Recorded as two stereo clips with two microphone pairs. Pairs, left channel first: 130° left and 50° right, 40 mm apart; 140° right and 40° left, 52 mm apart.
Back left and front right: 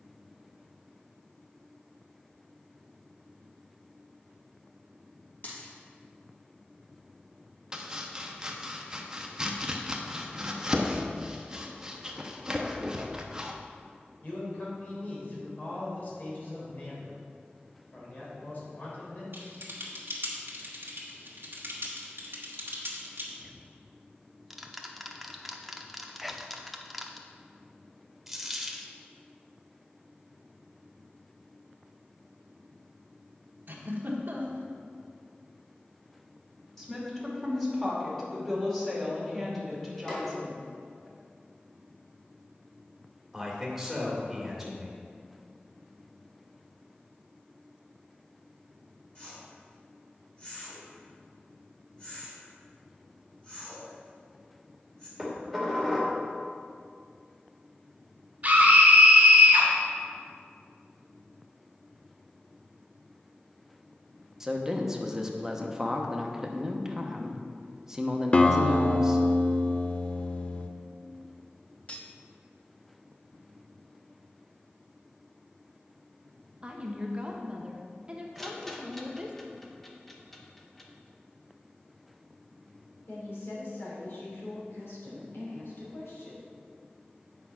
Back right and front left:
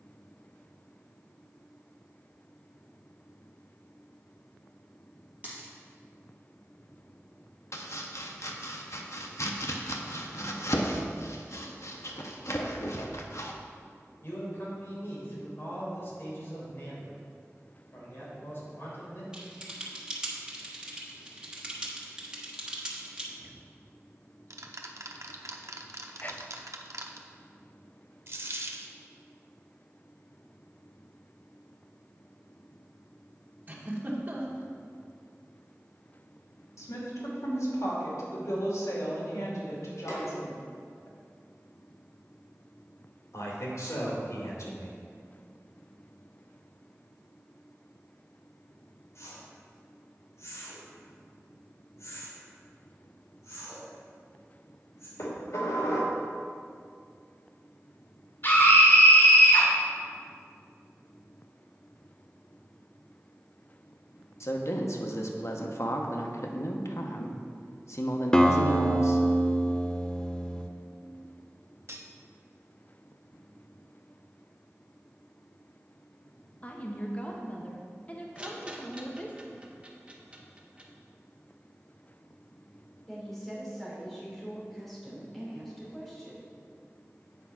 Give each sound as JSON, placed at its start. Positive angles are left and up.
{"t": 5.4, "sound": "a dropped coin", "azimuth_deg": 100, "distance_m": 3.0}
{"t": 7.7, "sound": "chopping", "azimuth_deg": -120, "distance_m": 0.7}
{"t": 14.2, "sound": "a man speaking", "azimuth_deg": 175, "distance_m": 3.5}
{"t": 19.3, "sound": "typing on a keyboard", "azimuth_deg": -35, "distance_m": 1.3}
{"t": 23.4, "sound": "ticking", "azimuth_deg": 40, "distance_m": 0.7}
{"t": 26.2, "sound": "whispering", "azimuth_deg": -135, "distance_m": 0.6}
{"t": 28.3, "sound": "a dropped coin", "azimuth_deg": 30, "distance_m": 0.8}
{"t": 33.7, "sound": "a giggle", "azimuth_deg": -15, "distance_m": 1.2}
{"t": 36.8, "sound": "a woman speaking", "azimuth_deg": -150, "distance_m": 2.5}
{"t": 40.1, "sound": "a snare drum", "azimuth_deg": -155, "distance_m": 2.5}
{"t": 43.3, "sound": "a man speaking", "azimuth_deg": -135, "distance_m": 2.5}
{"t": 49.1, "sound": "a whoosh", "azimuth_deg": -165, "distance_m": 2.5}
{"t": 55.2, "sound": "dishes clattering", "azimuth_deg": -140, "distance_m": 2.0}
{"t": 58.4, "sound": "a scream", "azimuth_deg": -100, "distance_m": 1.5}
{"t": 64.4, "sound": "a man speaking", "azimuth_deg": -125, "distance_m": 0.9}
{"t": 68.3, "sound": "a guitar", "azimuth_deg": 155, "distance_m": 0.6}
{"t": 71.9, "sound": "cutlery clinking", "azimuth_deg": 75, "distance_m": 0.6}
{"t": 76.6, "sound": "a woman speaking", "azimuth_deg": -95, "distance_m": 0.8}
{"t": 78.3, "sound": "a rattle", "azimuth_deg": 55, "distance_m": 0.8}
{"t": 83.1, "sound": "a woman speaking", "azimuth_deg": 130, "distance_m": 3.0}